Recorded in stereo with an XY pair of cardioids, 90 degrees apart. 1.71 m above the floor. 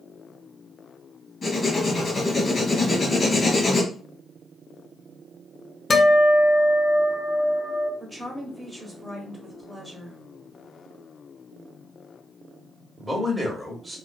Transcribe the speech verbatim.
Her charming features brightened with pleasure. Bow and arrows.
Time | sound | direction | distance
1.4 | writing | 45° left | 1.7 m
5.9 | a guitar | 35° left | 0.6 m
8.0 | a woman speaking | 10° right | 1.0 m
13.0 | a man speaking | 10° right | 1.2 m